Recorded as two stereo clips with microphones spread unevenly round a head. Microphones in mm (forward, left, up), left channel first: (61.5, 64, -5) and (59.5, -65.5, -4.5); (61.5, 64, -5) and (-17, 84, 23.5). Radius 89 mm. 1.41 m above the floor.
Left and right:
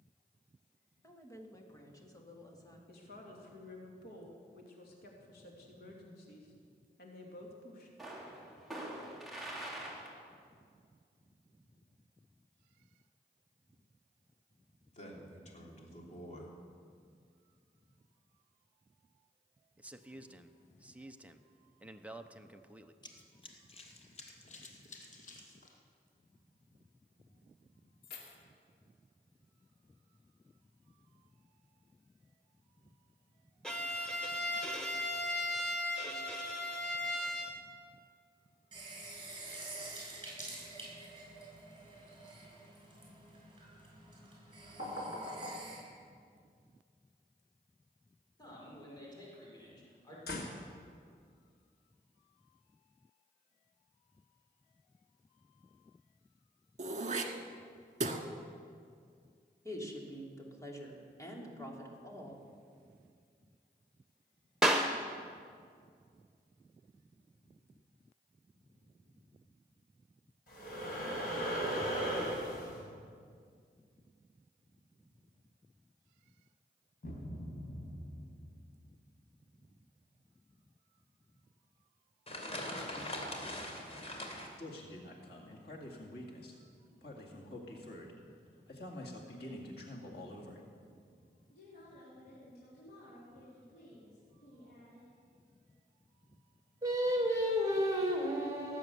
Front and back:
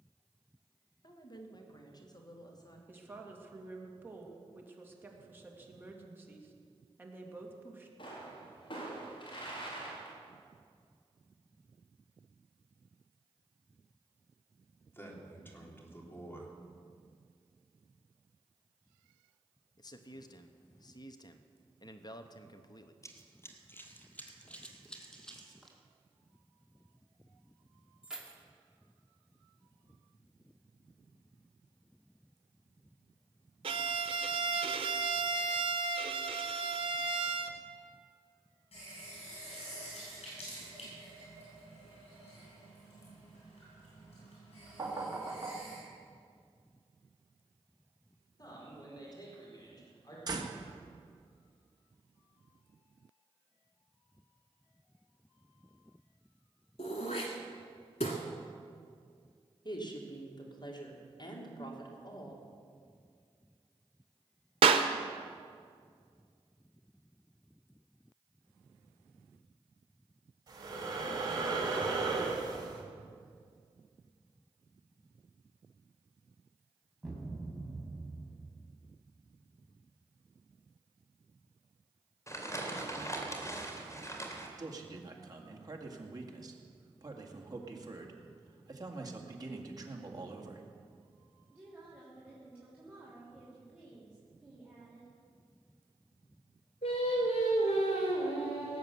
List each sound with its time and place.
1.0 s a woman speaking: 20° left, 1.9 m; by 2.8 s 25° left, 3 m
2.9 s a woman speaking: 95° left, 2.5 m
8.0 s a pop: straight ahead, 3.5 m
14.9 s a man speaking: 55° left, 3.5 m
19.8 s a man speaking: 10° right, 0.8 m
23.0 s running footsteps: 45° left, 1.9 m; by 25.8 s 85° left, 3 m
28.0 s keys jangling: 90° left, 2.5 m
33.6 s a violin: 175° left, 0.8 m
38.7 s a running tap: 35° right, 6.5 m
44.8 s knocking: 115° left, 3 m
48.4 s a man speaking: 30° left, 4.5 m
50.3 s a door slam: 130° left, 1.6 m
56.8 s throat clearing: 60° right, 1.5 m
59.6 s a woman speaking: 20° left, 3 m
64.6 s a clap: straight behind, 0.7 m
70.5 s breathing: 130° left, 5 m
77.0 s a thud: 80° left, 4.5 m
82.3 s crumpling: 45° left, 2.5 m
84.6 s a man speaking: 125° left, 2.5 m
91.5 s a woman speaking: 90° left, 3.5 m
96.8 s singing: 25° right, 3.5 m